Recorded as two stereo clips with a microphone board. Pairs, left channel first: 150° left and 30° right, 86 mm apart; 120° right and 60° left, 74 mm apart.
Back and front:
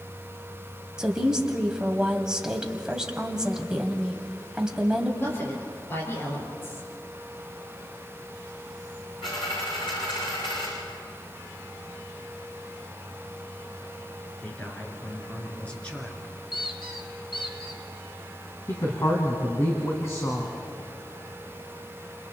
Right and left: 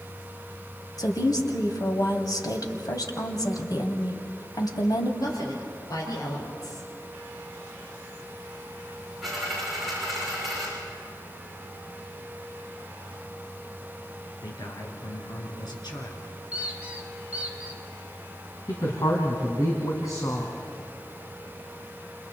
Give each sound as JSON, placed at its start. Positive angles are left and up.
{"t": 1.0, "sound": "a woman speaking", "azimuth_deg": -110, "distance_m": 2.0}
{"t": 5.2, "sound": "a woman speaking", "azimuth_deg": -150, "distance_m": 6.0}
{"t": 9.2, "sound": "a dropped coin", "azimuth_deg": 150, "distance_m": 9.5}
{"t": 14.4, "sound": "a man speaking", "azimuth_deg": -135, "distance_m": 4.5}
{"t": 16.5, "sound": "a squeak", "azimuth_deg": 130, "distance_m": 2.5}
{"t": 18.7, "sound": "a woman speaking", "azimuth_deg": -155, "distance_m": 2.5}